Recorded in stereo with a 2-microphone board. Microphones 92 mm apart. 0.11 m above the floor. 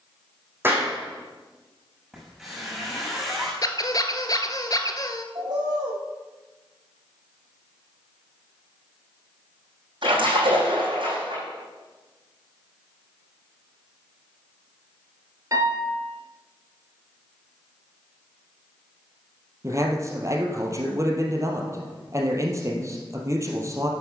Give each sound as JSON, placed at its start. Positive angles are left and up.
{"t": 0.6, "sound": "a clap", "side_deg": -25, "distance_m": 4.5}
{"t": 2.1, "sound": "a squeak", "side_deg": 0, "distance_m": 6.0}
{"t": 3.6, "sound": "a squeak", "side_deg": 45, "distance_m": 1.1}
{"t": 5.3, "sound": "a bird", "side_deg": -50, "distance_m": 3.5}
{"t": 10.0, "sound": "a splash", "side_deg": -65, "distance_m": 6.0}
{"t": 15.5, "sound": "a piano", "side_deg": -40, "distance_m": 1.9}
{"t": 19.6, "sound": "a man speaking", "side_deg": -35, "distance_m": 2.5}